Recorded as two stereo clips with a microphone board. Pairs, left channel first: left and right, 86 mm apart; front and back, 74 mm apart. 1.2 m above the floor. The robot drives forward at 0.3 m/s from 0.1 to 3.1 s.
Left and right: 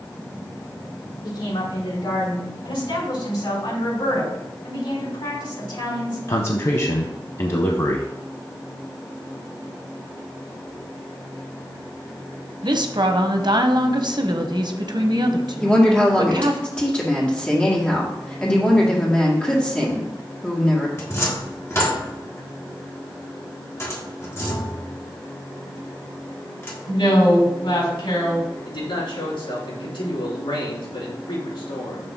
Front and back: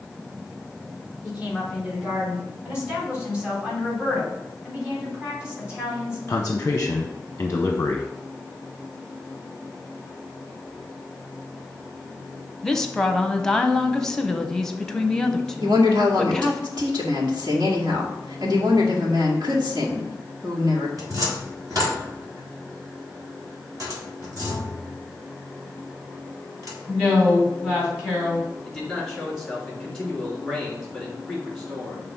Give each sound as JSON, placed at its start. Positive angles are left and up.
{"t": 1.2, "sound": "a woman speaking", "azimuth_deg": 95, "distance_m": 4.0}
{"t": 6.3, "sound": "a man speaking", "azimuth_deg": 60, "distance_m": 0.7}
{"t": 12.6, "sound": "a woman speaking", "azimuth_deg": -80, "distance_m": 0.9}
{"t": 15.6, "sound": "a woman speaking", "azimuth_deg": 170, "distance_m": 2.0}
{"t": 21.0, "sound": "a cupboard door", "azimuth_deg": 145, "distance_m": 1.6}
{"t": 26.9, "sound": "a woman speaking", "azimuth_deg": 100, "distance_m": 4.0}
{"t": 28.6, "sound": "a man speaking", "azimuth_deg": 90, "distance_m": 3.5}